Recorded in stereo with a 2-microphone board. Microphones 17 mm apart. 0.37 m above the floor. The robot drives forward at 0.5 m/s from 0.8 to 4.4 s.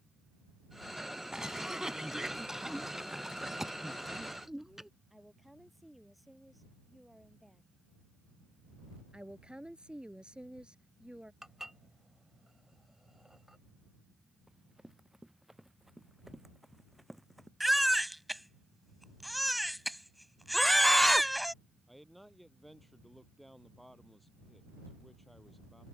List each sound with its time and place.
1.3 s a cough: 45° right (ahead or behind); by 4.9 s 30° right (ahead or behind)
5.1 s a woman speaking: 5° left (ahead or behind)
9.1 s a woman speaking: 80° right
11.4 s dishes clattering: 15° right (ahead or behind)
14.5 s running footsteps: 25° right (ahead or behind); by 17.5 s 10° left (ahead or behind)
17.6 s a baby crying: 5° left (ahead or behind)
20.5 s a scream: 30° left (ahead or behind)
21.9 s a man speaking: 10° left (ahead or behind)